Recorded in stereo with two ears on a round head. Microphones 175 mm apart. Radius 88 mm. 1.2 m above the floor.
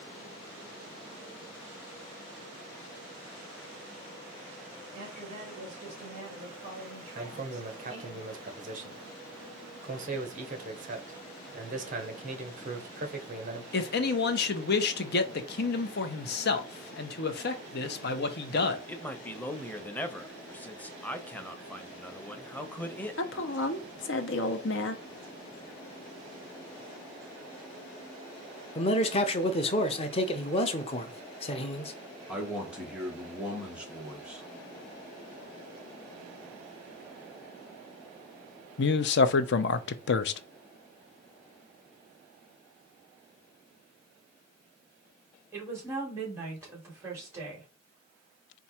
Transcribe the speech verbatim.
After that, it was just a matter of following. I informed them of Captain Nemo's proposition. Conseil was eager to accept, and this time the Canadian proved perfectly amenable. If anyone should wish to get the kingdom for himself, and to effect this by what he done, it might be lonelier than ever. Since I cannot find another one, how could it? A poem, said the old man. When Leonard's captured with his horse, I take it he was from Corinth, said Haynes. I want to hear the woman's voice. Muse suffered from Arctic thirst. It was now midnight of the first day.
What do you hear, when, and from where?
4.9 s a woman speaking: 30° right (ahead or behind), 2.5 m
7.2 s a man speaking: 40° right (ahead or behind), 1.0 m
13.7 s a man speaking: 55° left (ahead or behind), 0.7 m
18.9 s a man speaking: 10° left (ahead or behind), 0.6 m
23.2 s a woman speaking: 65° left (ahead or behind), 0.8 m
28.8 s a man speaking: 30° left (ahead or behind), 0.6 m
32.3 s a man speaking: 5° right (ahead or behind), 1.4 m
38.8 s a man speaking: 60° left (ahead or behind), 0.5 m
45.5 s a woman speaking: 15° right (ahead or behind), 2.5 m